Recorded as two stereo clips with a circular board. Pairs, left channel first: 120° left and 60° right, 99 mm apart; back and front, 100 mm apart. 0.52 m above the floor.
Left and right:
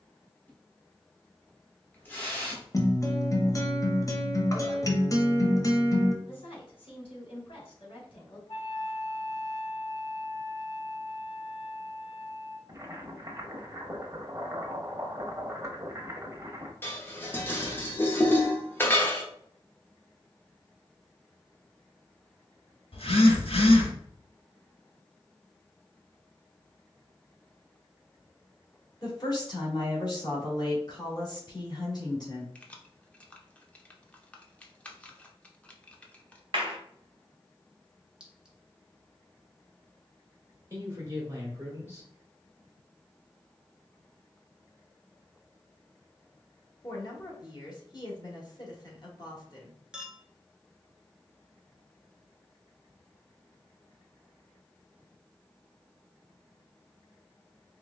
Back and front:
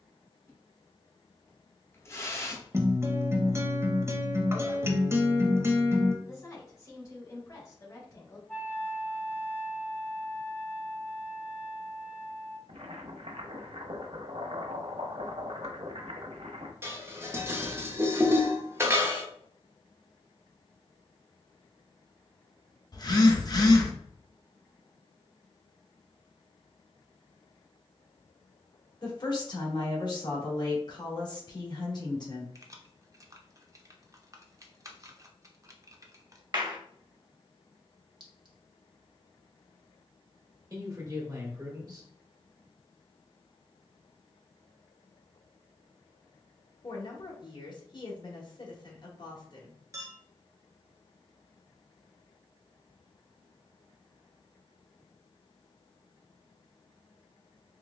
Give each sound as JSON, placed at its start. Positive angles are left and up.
{"t": 0.5, "sound": "a splash", "azimuth_deg": 170, "distance_m": 1.2}
{"t": 2.7, "sound": "a guitar", "azimuth_deg": 65, "distance_m": 0.7}
{"t": 6.2, "sound": "a woman speaking", "azimuth_deg": 130, "distance_m": 2.0}
{"t": 8.5, "sound": "a flute", "azimuth_deg": 105, "distance_m": 1.2}
{"t": 12.7, "sound": "boiling", "azimuth_deg": 0, "distance_m": 0.8}
{"t": 16.8, "sound": "dishes clattering", "azimuth_deg": 55, "distance_m": 0.8}
{"t": 22.9, "sound": "a phone buzzing", "azimuth_deg": 135, "distance_m": 0.9}
{"t": 29.0, "sound": "a woman speaking", "azimuth_deg": 150, "distance_m": 1.7}
{"t": 32.5, "sound": "keys jangling", "azimuth_deg": 45, "distance_m": 0.7}
{"t": 36.5, "sound": "a clap", "azimuth_deg": -35, "distance_m": 1.2}
{"t": 38.2, "sound": "a clink", "azimuth_deg": 20, "distance_m": 1.0}
{"t": 40.7, "sound": "a man speaking", "azimuth_deg": -20, "distance_m": 1.6}
{"t": 46.8, "sound": "a woman speaking", "azimuth_deg": 155, "distance_m": 1.5}
{"t": 49.9, "sound": "a clink", "azimuth_deg": 15, "distance_m": 0.8}